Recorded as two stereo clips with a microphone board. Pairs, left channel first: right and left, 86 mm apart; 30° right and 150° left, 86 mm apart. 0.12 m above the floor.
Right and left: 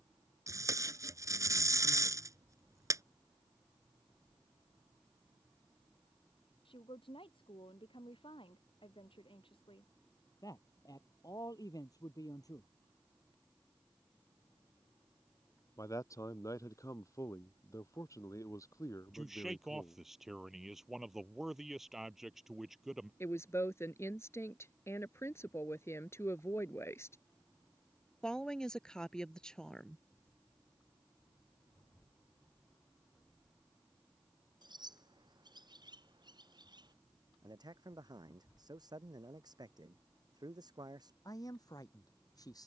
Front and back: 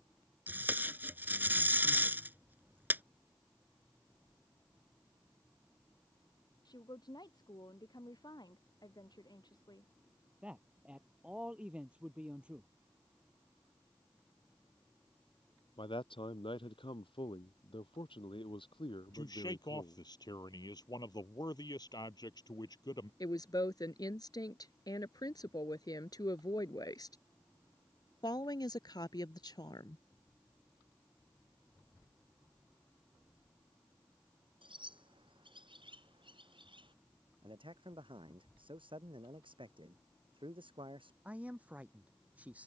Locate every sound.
0.5 s tape being pulled: 95° left
6.7 s a woman speaking: 70° right
10.4 s a man speaking: 135° right
15.8 s a man speaking: 40° right
19.1 s a man speaking: 5° left
23.2 s a woman speaking: 45° right
28.2 s a woman speaking: 10° right
34.6 s a bird: 125° left
37.4 s a man speaking: 130° left
41.2 s a man speaking: 135° right